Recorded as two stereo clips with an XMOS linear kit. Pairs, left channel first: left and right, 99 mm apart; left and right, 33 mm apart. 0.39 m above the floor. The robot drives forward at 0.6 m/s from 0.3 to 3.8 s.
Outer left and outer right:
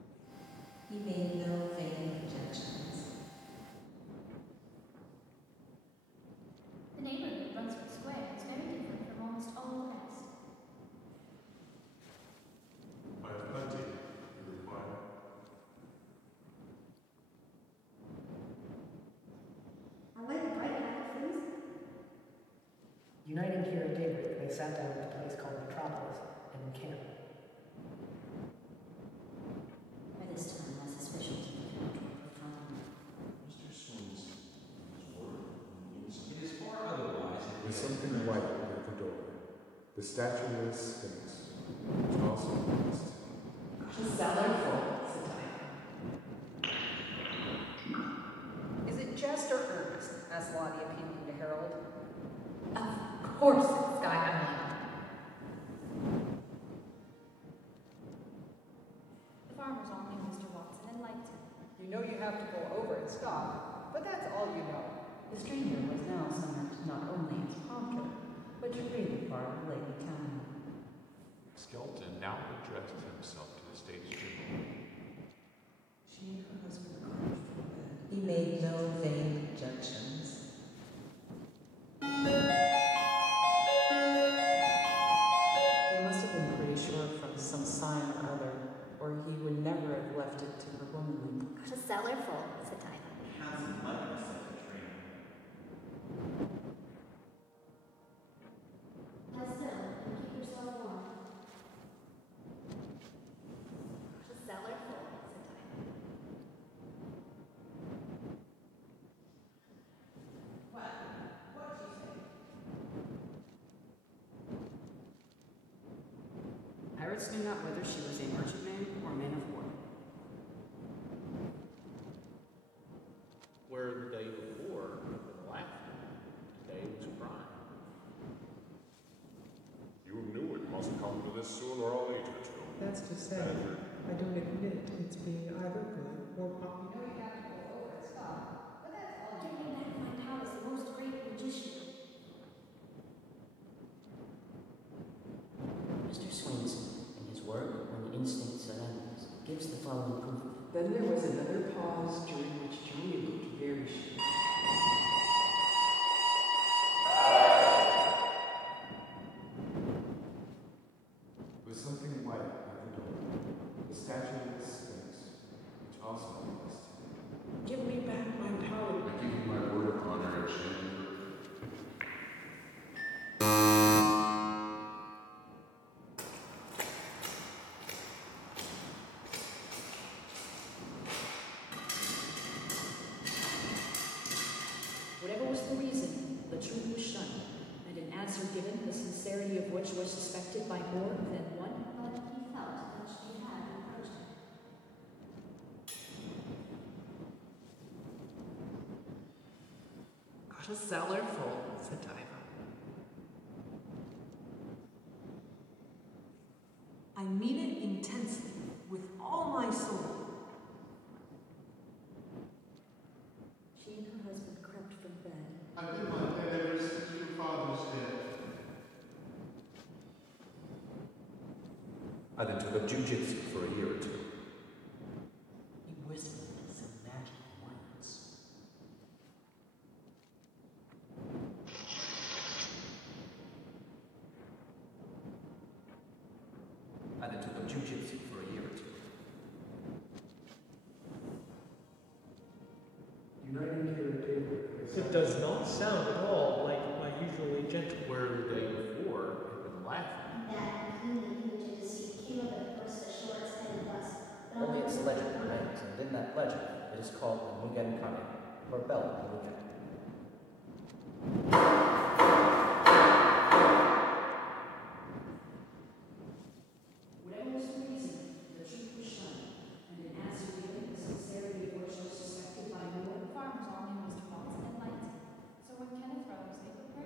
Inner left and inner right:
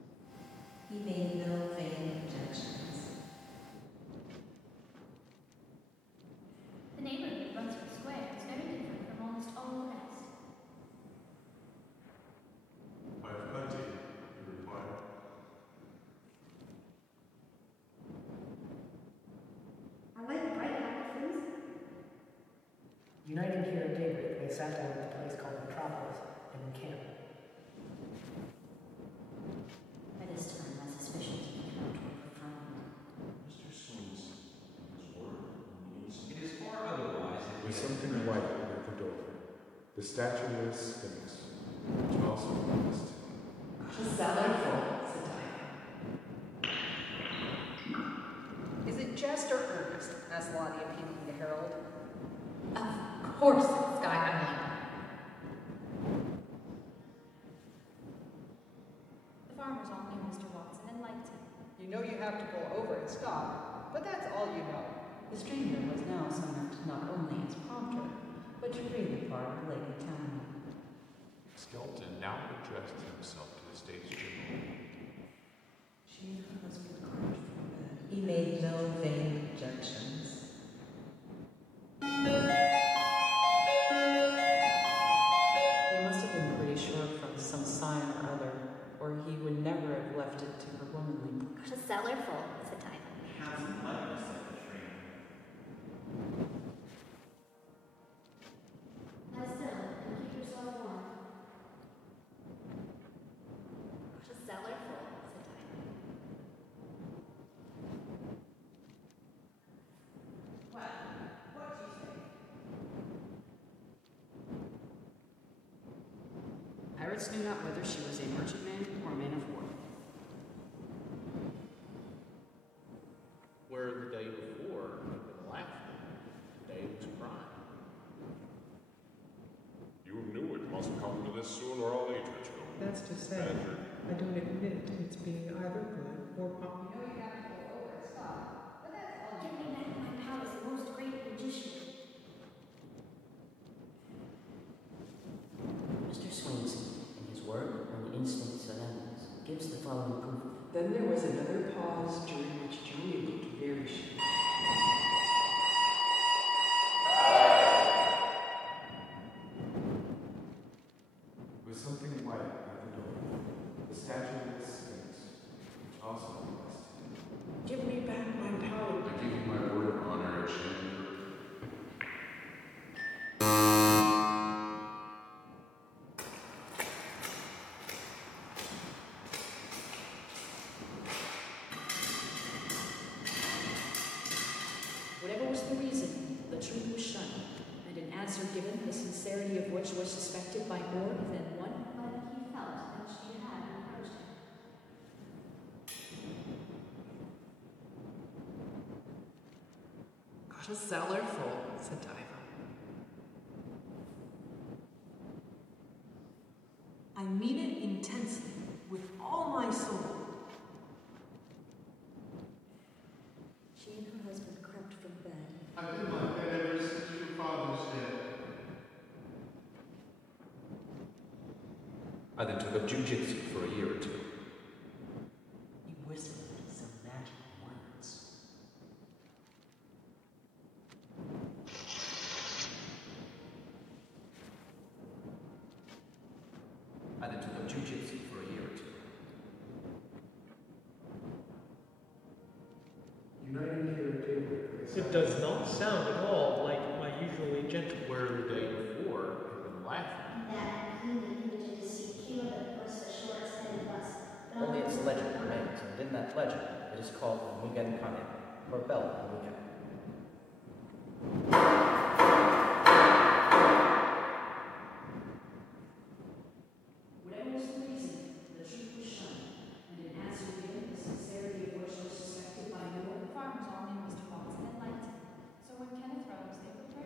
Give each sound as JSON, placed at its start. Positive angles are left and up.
{"t": 0.9, "sound": "a woman speaking", "side_deg": -40, "distance_m": 4.0}
{"t": 7.0, "sound": "a woman speaking", "side_deg": -35, "distance_m": 2.0}
{"t": 13.2, "sound": "a man speaking", "side_deg": 0, "distance_m": 3.5}
{"t": 20.1, "sound": "a woman speaking", "side_deg": -55, "distance_m": 3.5}
{"t": 23.2, "sound": "a man speaking", "side_deg": 0, "distance_m": 1.9}
{"t": 30.2, "sound": "a woman speaking", "side_deg": -55, "distance_m": 2.0}
{"t": 33.4, "sound": "a man speaking", "side_deg": -5, "distance_m": 2.0}
{"t": 36.3, "sound": "a man speaking", "side_deg": 30, "distance_m": 3.0}
{"t": 37.6, "sound": "a man speaking", "side_deg": -30, "distance_m": 1.0}
{"t": 43.8, "sound": "a woman speaking", "side_deg": -10, "distance_m": 1.5}
{"t": 46.6, "sound": "a gasp", "side_deg": 10, "distance_m": 4.0}
{"t": 48.9, "sound": "a woman speaking", "side_deg": -45, "distance_m": 1.5}
{"t": 52.8, "sound": "a woman speaking", "side_deg": -20, "distance_m": 1.4}
{"t": 59.5, "sound": "a woman speaking", "side_deg": 15, "distance_m": 1.1}
{"t": 61.8, "sound": "a woman speaking", "side_deg": -25, "distance_m": 1.1}
{"t": 65.3, "sound": "a woman speaking", "side_deg": 20, "distance_m": 1.4}
{"t": 71.6, "sound": "a man speaking", "side_deg": -10, "distance_m": 0.9}
{"t": 74.1, "sound": "a finger snap", "side_deg": -50, "distance_m": 2.0}
{"t": 76.1, "sound": "a woman speaking", "side_deg": -30, "distance_m": 2.5}
{"t": 78.1, "sound": "a woman speaking", "side_deg": -40, "distance_m": 1.1}
{"t": 82.0, "sound": "a ringtone", "side_deg": -20, "distance_m": 3.5}
{"t": 85.9, "sound": "a woman speaking", "side_deg": -35, "distance_m": 1.3}
{"t": 91.6, "sound": "a woman speaking", "side_deg": -25, "distance_m": 0.8}
{"t": 93.2, "sound": "a woman speaking", "side_deg": -25, "distance_m": 3.5}
{"t": 99.3, "sound": "a woman speaking", "side_deg": 45, "distance_m": 3.0}
{"t": 104.1, "sound": "a woman speaking", "side_deg": -10, "distance_m": 1.3}
{"t": 110.7, "sound": "a woman speaking", "side_deg": -55, "distance_m": 3.0}
{"t": 117.0, "sound": "a man speaking", "side_deg": 20, "distance_m": 0.8}
{"t": 123.7, "sound": "a man speaking", "side_deg": -15, "distance_m": 1.0}
{"t": 130.0, "sound": "a man speaking", "side_deg": -35, "distance_m": 0.9}
{"t": 132.8, "sound": "a woman speaking", "side_deg": 30, "distance_m": 1.3}
{"t": 136.8, "sound": "a woman speaking", "side_deg": -40, "distance_m": 1.8}
{"t": 139.4, "sound": "a woman speaking", "side_deg": -55, "distance_m": 2.5}
{"t": 146.1, "sound": "a man speaking", "side_deg": -10, "distance_m": 1.6}
{"t": 150.7, "sound": "a woman speaking", "side_deg": -15, "distance_m": 1.5}
{"t": 154.2, "sound": "an alarm clock", "side_deg": -80, "distance_m": 3.5}
{"t": 157.1, "sound": "a shout", "side_deg": -20, "distance_m": 1.1}
{"t": 161.6, "sound": "a man speaking", "side_deg": -50, "distance_m": 3.5}
{"t": 167.7, "sound": "a woman speaking", "side_deg": 10, "distance_m": 1.8}
{"t": 169.0, "sound": "a man speaking", "side_deg": -15, "distance_m": 3.5}
{"t": 171.1, "sound": "a microwave", "side_deg": -20, "distance_m": 1.5}
{"t": 173.4, "sound": "a buzzer", "side_deg": 0, "distance_m": 1.2}
{"t": 176.2, "sound": "footsteps", "side_deg": -60, "distance_m": 0.9}
{"t": 181.7, "sound": "a pop", "side_deg": 25, "distance_m": 3.5}
{"t": 185.2, "sound": "a woman speaking", "side_deg": -15, "distance_m": 1.1}
{"t": 191.9, "sound": "a woman speaking", "side_deg": -60, "distance_m": 3.0}
{"t": 195.9, "sound": "cutlery clinking", "side_deg": -75, "distance_m": 1.7}
{"t": 200.5, "sound": "a woman speaking", "side_deg": -15, "distance_m": 1.1}
{"t": 207.2, "sound": "a woman speaking", "side_deg": -25, "distance_m": 1.2}
{"t": 213.8, "sound": "a woman speaking", "side_deg": -20, "distance_m": 0.8}
{"t": 215.8, "sound": "a man speaking", "side_deg": -40, "distance_m": 2.5}
{"t": 222.4, "sound": "a man speaking", "side_deg": -30, "distance_m": 1.0}
{"t": 225.9, "sound": "a woman speaking", "side_deg": 20, "distance_m": 1.8}
{"t": 231.7, "sound": "tearing paper", "side_deg": -15, "distance_m": 0.5}
{"t": 237.2, "sound": "a man speaking", "side_deg": -30, "distance_m": 1.7}
{"t": 243.4, "sound": "a man speaking", "side_deg": 15, "distance_m": 3.5}
{"t": 244.9, "sound": "a woman speaking", "side_deg": 35, "distance_m": 1.1}
{"t": 248.1, "sound": "a man speaking", "side_deg": 20, "distance_m": 1.3}
{"t": 250.3, "sound": "a woman speaking", "side_deg": 0, "distance_m": 2.5}
{"t": 254.6, "sound": "a man speaking", "side_deg": -45, "distance_m": 1.4}
{"t": 261.5, "sound": "hammering", "side_deg": 10, "distance_m": 2.0}
{"t": 267.2, "sound": "a woman speaking", "side_deg": -15, "distance_m": 3.0}
{"t": 273.3, "sound": "a woman speaking", "side_deg": -20, "distance_m": 2.5}